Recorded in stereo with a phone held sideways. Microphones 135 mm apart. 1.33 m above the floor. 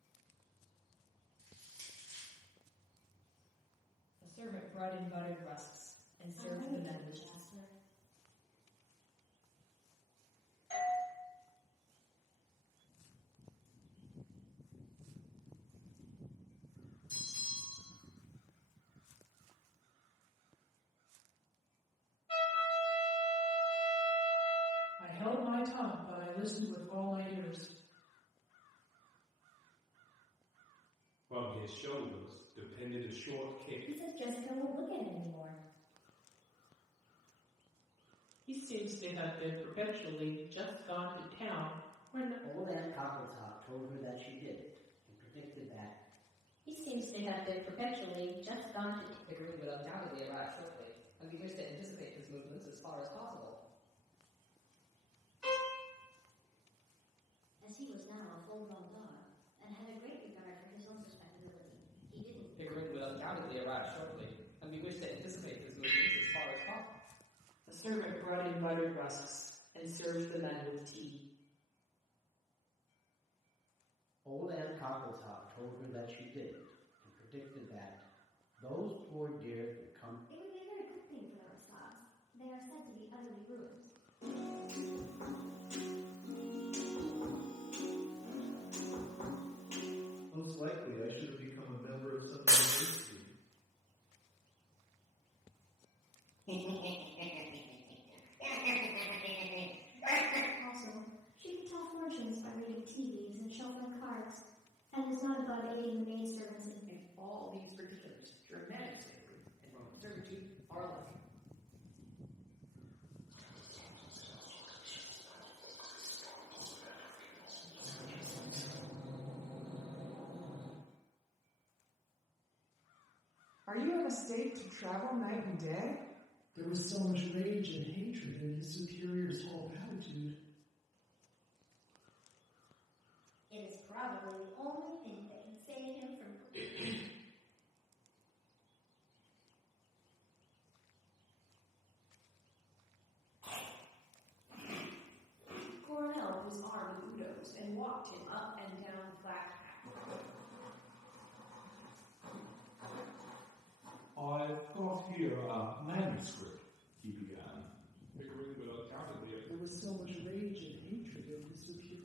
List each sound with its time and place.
1.4 s crushing: 20° left (ahead or behind), 0.9 m
4.2 s a woman speaking: 45° left (ahead or behind), 0.6 m
6.4 s a woman speaking: 85° left, 1.1 m
10.7 s a doorbell: 45° left (ahead or behind), 1.4 m
17.1 s a bell: 35° left (ahead or behind), 1.2 m
22.3 s a trumpet: 45° left (ahead or behind), 0.6 m
25.0 s a woman speaking: 30° left (ahead or behind), 1.2 m
31.3 s a man speaking: 50° right (ahead or behind), 0.6 m
33.9 s a woman speaking: 65° left (ahead or behind), 1.0 m
38.5 s a woman speaking: 55° left (ahead or behind), 0.8 m
42.4 s a man speaking: 20° left (ahead or behind), 1.3 m
46.7 s a woman speaking: 5° left (ahead or behind), 1.1 m
49.3 s a man speaking: 5° right (ahead or behind), 0.6 m
55.4 s a violin: 5° left (ahead or behind), 1.0 m
57.6 s a woman speaking: 40° right (ahead or behind), 0.8 m
62.6 s a man speaking: 50° left (ahead or behind), 0.6 m
65.8 s a bell: 70° right (ahead or behind), 0.6 m
67.7 s a woman speaking: 60° left (ahead or behind), 0.9 m
74.2 s a man speaking: 5° right (ahead or behind), 0.8 m
80.3 s a woman speaking: 50° left (ahead or behind), 0.5 m
84.2 s a piano: 60° left (ahead or behind), 0.9 m
90.3 s a man speaking: 15° left (ahead or behind), 0.8 m
92.5 s breaking glass: 25° right (ahead or behind), 0.5 m
96.5 s laughter: 65° left (ahead or behind), 0.7 m
100.6 s a woman speaking: 65° left (ahead or behind), 0.7 m
106.9 s a man speaking: 10° right (ahead or behind), 0.8 m
113.3 s whispering: 10° left (ahead or behind), 0.9 m
117.8 s breathing: 30° right (ahead or behind), 1.3 m
123.7 s a woman speaking: 25° right (ahead or behind), 0.5 m
126.5 s a woman speaking: 75° left (ahead or behind), 1.0 m
133.5 s a woman speaking: 30° left (ahead or behind), 1.2 m
136.5 s a cough: 45° right (ahead or behind), 1.0 m
143.4 s chewing: 40° left (ahead or behind), 1.1 m
145.8 s a woman speaking: 75° left (ahead or behind), 0.7 m
149.8 s writing: 35° right (ahead or behind), 1.5 m
154.2 s a man speaking: 85° right, 0.8 m
158.2 s a man speaking: 85° right, 0.5 m
159.5 s a woman speaking: 60° right (ahead or behind), 0.8 m